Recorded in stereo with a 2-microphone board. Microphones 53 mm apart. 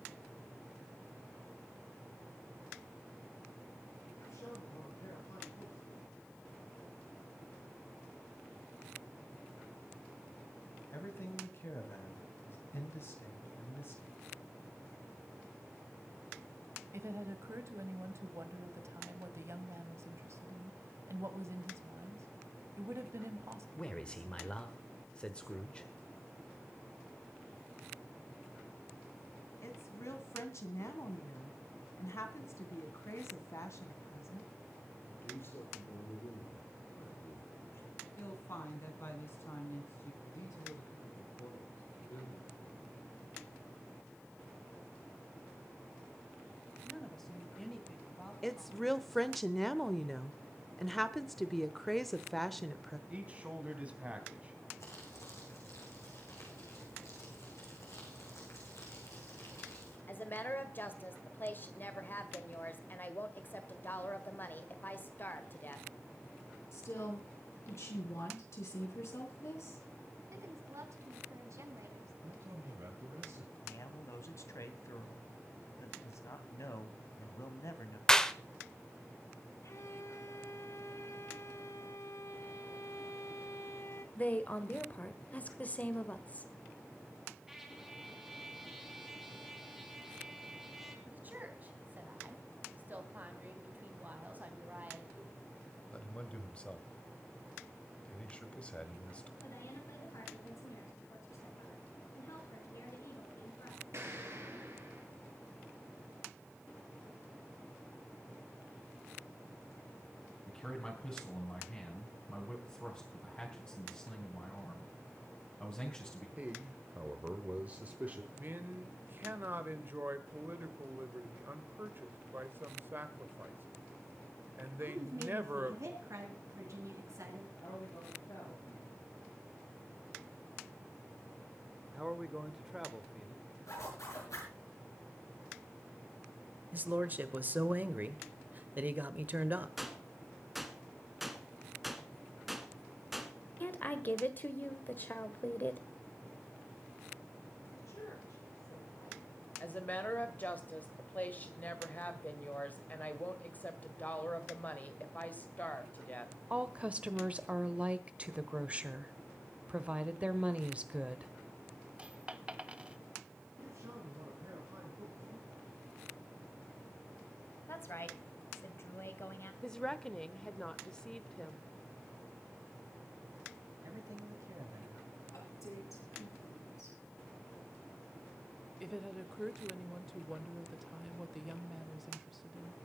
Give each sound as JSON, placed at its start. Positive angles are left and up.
{"t": 4.2, "sound": "a man speaking", "side_deg": 70, "distance_m": 8.5}
{"t": 10.9, "sound": "a man speaking", "side_deg": 50, "distance_m": 3.5}
{"t": 16.9, "sound": "a woman speaking", "side_deg": -60, "distance_m": 2.0}
{"t": 23.8, "sound": "a man speaking", "side_deg": 20, "distance_m": 1.4}
{"t": 29.6, "sound": "a woman speaking", "side_deg": 60, "distance_m": 2.5}
{"t": 35.1, "sound": "a man speaking", "side_deg": 55, "distance_m": 7.5}
{"t": 38.2, "sound": "a woman speaking", "side_deg": 50, "distance_m": 4.0}
{"t": 40.2, "sound": "a man speaking", "side_deg": 85, "distance_m": 6.5}
{"t": 46.8, "sound": "a woman speaking", "side_deg": 10, "distance_m": 2.0}
{"t": 48.4, "sound": "a woman speaking", "side_deg": 5, "distance_m": 0.8}
{"t": 53.1, "sound": "a man speaking", "side_deg": -25, "distance_m": 3.5}
{"t": 54.8, "sound": "crumpling", "side_deg": 70, "distance_m": 5.5}
{"t": 60.1, "sound": "a woman speaking", "side_deg": 40, "distance_m": 1.7}
{"t": 66.7, "sound": "a woman speaking", "side_deg": 60, "distance_m": 4.5}
{"t": 70.3, "sound": "a woman speaking", "side_deg": -70, "distance_m": 3.0}
{"t": 72.2, "sound": "a man speaking", "side_deg": -70, "distance_m": 5.0}
{"t": 73.6, "sound": "a man speaking", "side_deg": 65, "distance_m": 2.0}
{"t": 78.1, "sound": "a clap", "side_deg": 15, "distance_m": 1.0}
{"t": 79.6, "sound": "a violin", "side_deg": 65, "distance_m": 1.2}
{"t": 84.2, "sound": "a woman speaking", "side_deg": 30, "distance_m": 1.4}
{"t": 87.5, "sound": "a trumpet", "side_deg": -5, "distance_m": 3.5}
{"t": 91.0, "sound": "a woman speaking", "side_deg": -35, "distance_m": 3.0}
{"t": 95.9, "sound": "a man speaking", "side_deg": 25, "distance_m": 1.7}
{"t": 99.4, "sound": "a woman speaking", "side_deg": 75, "distance_m": 5.5}
{"t": 103.9, "sound": "an explosion", "side_deg": -60, "distance_m": 5.5}
{"t": 110.5, "sound": "a man speaking", "side_deg": 20, "distance_m": 3.5}
{"t": 116.4, "sound": "a man speaking", "side_deg": -30, "distance_m": 1.2}
{"t": 118.3, "sound": "a man speaking", "side_deg": -40, "distance_m": 1.4}
{"t": 124.8, "sound": "a woman speaking", "side_deg": -70, "distance_m": 4.0}
{"t": 127.6, "sound": "a man speaking", "side_deg": 65, "distance_m": 9.0}
{"t": 131.9, "sound": "a man speaking", "side_deg": -5, "distance_m": 0.9}
{"t": 133.7, "sound": "a zipper", "side_deg": 80, "distance_m": 7.5}
{"t": 136.7, "sound": "a man speaking", "side_deg": -35, "distance_m": 1.1}
{"t": 139.8, "sound": "a gunshot", "side_deg": -5, "distance_m": 1.7}
{"t": 143.6, "sound": "a woman speaking", "side_deg": 40, "distance_m": 1.5}
{"t": 147.6, "sound": "a woman speaking", "side_deg": 85, "distance_m": 8.5}
{"t": 149.6, "sound": "a woman speaking", "side_deg": 35, "distance_m": 2.0}
{"t": 156.5, "sound": "a woman speaking", "side_deg": -20, "distance_m": 1.2}
{"t": 162.0, "sound": "a dropped coin", "side_deg": -20, "distance_m": 0.7}
{"t": 163.6, "sound": "a man speaking", "side_deg": -75, "distance_m": 4.5}
{"t": 167.7, "sound": "a woman speaking", "side_deg": 50, "distance_m": 1.8}
{"t": 169.6, "sound": "a woman speaking", "side_deg": 15, "distance_m": 0.8}
{"t": 173.8, "sound": "a man speaking", "side_deg": -70, "distance_m": 3.0}
{"t": 175.3, "sound": "a woman speaking", "side_deg": 80, "distance_m": 9.0}
{"t": 178.8, "sound": "a woman speaking", "side_deg": 0, "distance_m": 1.0}